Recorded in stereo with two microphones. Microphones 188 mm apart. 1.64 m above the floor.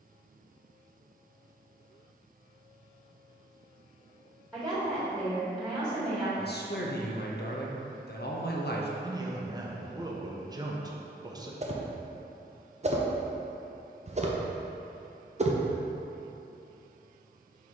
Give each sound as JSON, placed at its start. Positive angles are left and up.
{"t": 4.5, "sound": "a woman speaking", "side_deg": -5, "distance_m": 2.0}
{"t": 6.4, "sound": "a man speaking", "side_deg": 60, "distance_m": 0.8}
{"t": 9.0, "sound": "a man speaking", "side_deg": -20, "distance_m": 0.8}
{"t": 11.6, "sound": "a whoosh", "side_deg": -35, "distance_m": 0.7}